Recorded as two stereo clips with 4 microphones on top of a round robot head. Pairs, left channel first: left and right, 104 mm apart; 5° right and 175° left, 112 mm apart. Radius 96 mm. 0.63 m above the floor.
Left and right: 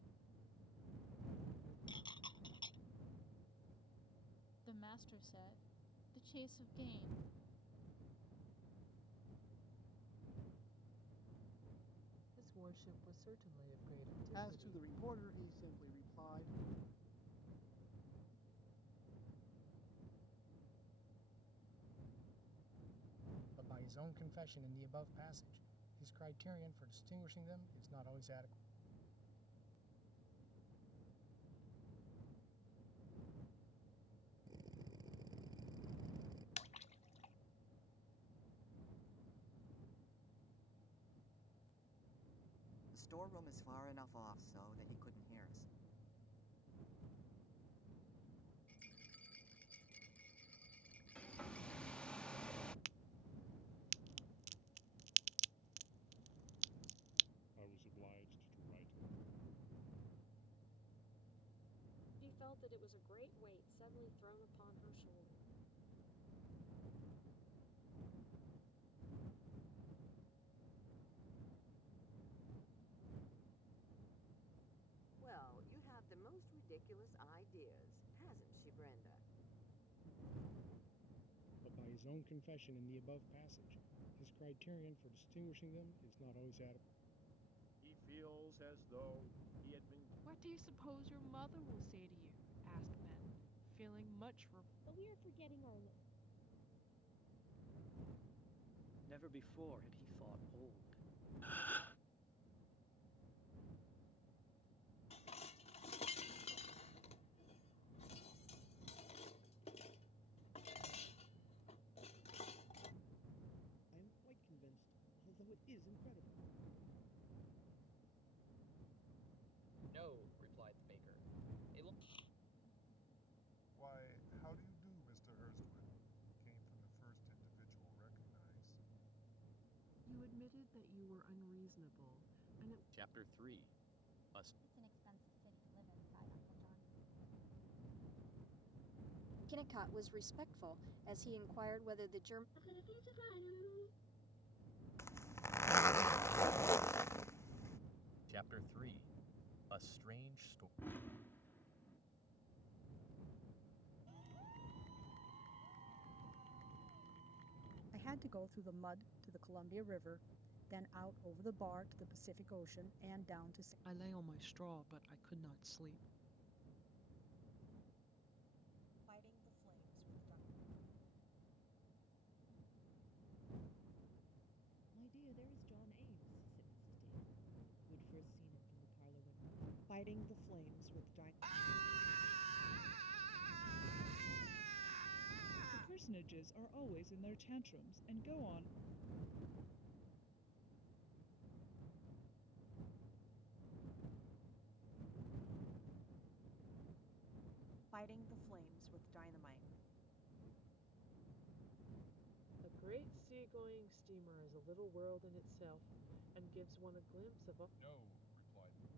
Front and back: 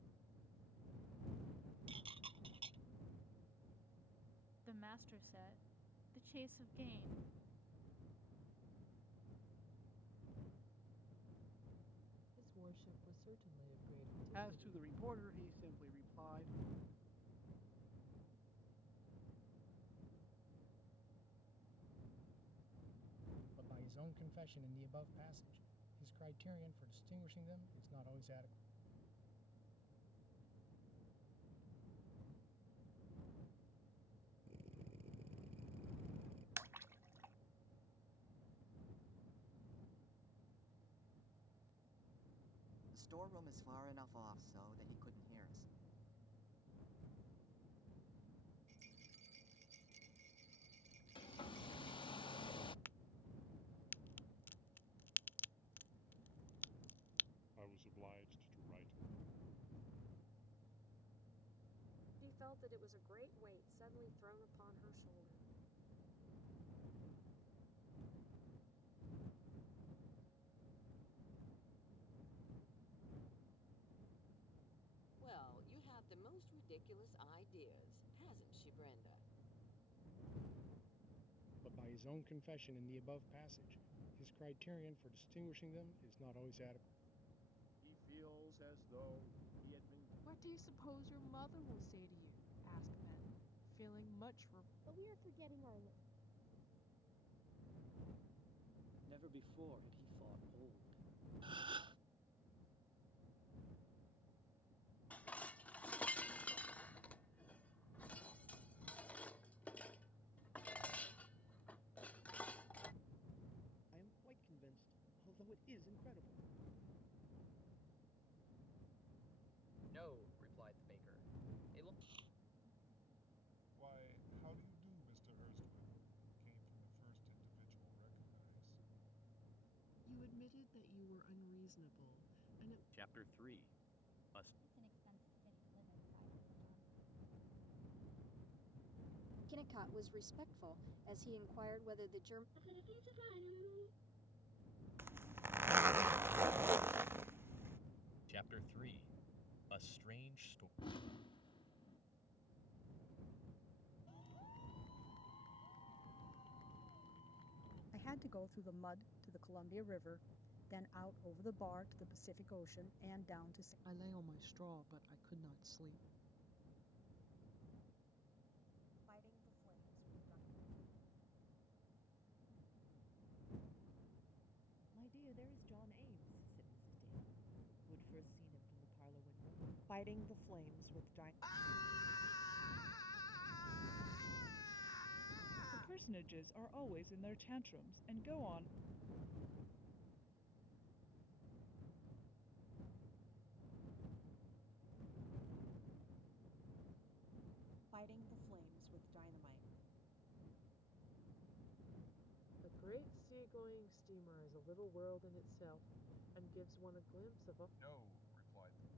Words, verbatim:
The master said, "The chase of gain." This warship was certainly of great antiquity. As to the reporter, he simply replied, but by his own confession in the above passage, his criterion for distinguishing them is not always adequate. The storeroom is far enough off so that he couldn't hear us. I was obliged to write. She felt that it was a great weight suddenly thrown upon her shoulder. Well, you have the most ridiculous ideas, hasn't she, Brenda? But by his own confession in the above passage, his criterion for distinguishing them is not always adequate. He feels as though he had been... What do you suppose your mother will say to you? Asked Ben, feeling much re... But we are forgetting our list. Never before had he thought old. I am quite convinced, although it is incredible. No, replied the baker. It will... Why, how do you do, Mister Hurstwood? Came from the first individual recognized. You admitted that you were unreasonable, and it... Chapter three. Us. It's an expensive city to live in, Kyle went on. Kennicott was respectful as he inquired whether the German... Chapter three. A strange story. I had to go through the mud to the Columbia River, then out over the bar to the Pacific Ocean and down to... I lay on my straw, but I could not sleep. Fighting the flames with dawn. My dear, there is John Ames, said Missus Dale, who had first seen him from the parlor window. Fighting the flames with giant... The personages are always in their tantrums and go on. Fighting the flames with dynamite. A great sea-going steamer is a little world in itself and gives one a glimpse of a... No, replied the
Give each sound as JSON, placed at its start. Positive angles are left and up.
{"t": 1.9, "sound": "dishes clattering", "azimuth_deg": 135}
{"t": 4.7, "sound": "a woman speaking", "azimuth_deg": 105}
{"t": 12.4, "sound": "a woman speaking", "azimuth_deg": -140}
{"t": 14.3, "sound": "a man speaking", "azimuth_deg": 105}
{"t": 23.6, "sound": "a man speaking", "azimuth_deg": -140}
{"t": 34.5, "sound": "a drill", "azimuth_deg": -140}
{"t": 36.6, "sound": "a splash", "azimuth_deg": 105}
{"t": 42.9, "sound": "a man speaking", "azimuth_deg": 135}
{"t": 48.7, "sound": "a rattle", "azimuth_deg": 165}
{"t": 51.1, "sound": "a hair dryer", "azimuth_deg": 10}
{"t": 52.9, "sound": "a crack", "azimuth_deg": -85}
{"t": 57.6, "sound": "a man speaking", "azimuth_deg": 90}
{"t": 62.2, "sound": "a woman speaking", "azimuth_deg": 115}
{"t": 75.2, "sound": "a woman speaking", "azimuth_deg": 25}
{"t": 81.6, "sound": "a man speaking", "azimuth_deg": 75}
{"t": 87.8, "sound": "a man speaking", "azimuth_deg": -140}
{"t": 90.2, "sound": "a woman speaking", "azimuth_deg": -15}
{"t": 94.9, "sound": "a woman speaking", "azimuth_deg": 115}
{"t": 99.1, "sound": "a man speaking", "azimuth_deg": 170}
{"t": 101.4, "sound": "a gasp", "azimuth_deg": 155}
{"t": 105.1, "sound": "dishes clattering", "azimuth_deg": 70}
{"t": 113.9, "sound": "a man speaking", "azimuth_deg": 70}
{"t": 119.9, "sound": "a man speaking", "azimuth_deg": -100}
{"t": 122.0, "sound": "chewing", "azimuth_deg": 130}
{"t": 123.8, "sound": "a man speaking", "azimuth_deg": 150}
{"t": 130.1, "sound": "a woman speaking", "azimuth_deg": -15}
{"t": 132.9, "sound": "a man speaking", "azimuth_deg": -70}
{"t": 134.6, "sound": "a woman speaking", "azimuth_deg": -140}
{"t": 139.5, "sound": "a woman speaking", "azimuth_deg": -135}
{"t": 142.6, "sound": "singing", "azimuth_deg": 135}
{"t": 145.0, "sound": "a zipper", "azimuth_deg": 125}
{"t": 148.3, "sound": "a man speaking", "azimuth_deg": -25}
{"t": 150.8, "sound": "an explosion", "azimuth_deg": 20}
{"t": 154.1, "sound": "a clap", "azimuth_deg": -60}
{"t": 157.9, "sound": "a woman speaking", "azimuth_deg": -50}
{"t": 163.8, "sound": "a woman speaking", "azimuth_deg": 180}
{"t": 169.1, "sound": "a woman speaking", "azimuth_deg": -115}
{"t": 174.9, "sound": "a woman speaking", "azimuth_deg": 65}
{"t": 179.9, "sound": "a woman speaking", "azimuth_deg": 65}
{"t": 181.4, "sound": "a scream", "azimuth_deg": -70}
{"t": 185.7, "sound": "a woman speaking", "azimuth_deg": 70}
{"t": 197.9, "sound": "a woman speaking", "azimuth_deg": 170}
{"t": 202.6, "sound": "a woman speaking", "azimuth_deg": -70}
{"t": 207.8, "sound": "a man speaking", "azimuth_deg": 50}